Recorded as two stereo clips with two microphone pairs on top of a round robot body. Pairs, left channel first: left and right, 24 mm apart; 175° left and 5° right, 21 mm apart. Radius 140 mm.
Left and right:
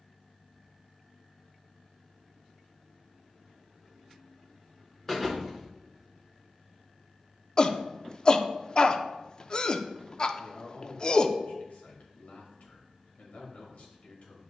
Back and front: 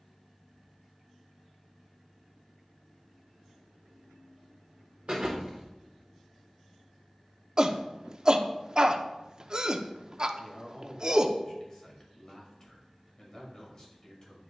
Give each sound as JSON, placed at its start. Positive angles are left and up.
{"t": 5.1, "sound": "a thud", "azimuth_deg": 35, "distance_m": 0.8}
{"t": 7.6, "sound": "a shout", "azimuth_deg": 30, "distance_m": 0.8}
{"t": 10.4, "sound": "a man speaking", "azimuth_deg": 120, "distance_m": 1.8}